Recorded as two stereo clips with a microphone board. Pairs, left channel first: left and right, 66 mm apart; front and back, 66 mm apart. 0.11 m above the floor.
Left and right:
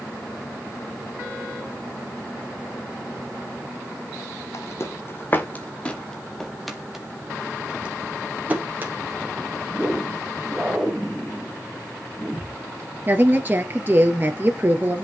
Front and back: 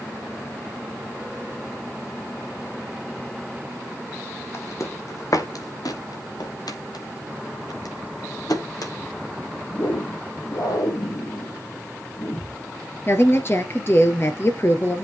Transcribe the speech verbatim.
Nothing that Jack could do met the approval of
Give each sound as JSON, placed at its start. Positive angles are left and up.
{"t": 4.5, "sound": "footsteps", "azimuth_deg": 45, "distance_m": 2.5}
{"t": 9.7, "sound": "a whoosh", "azimuth_deg": -5, "distance_m": 3.0}
{"t": 13.1, "sound": "a woman speaking", "azimuth_deg": -40, "distance_m": 1.9}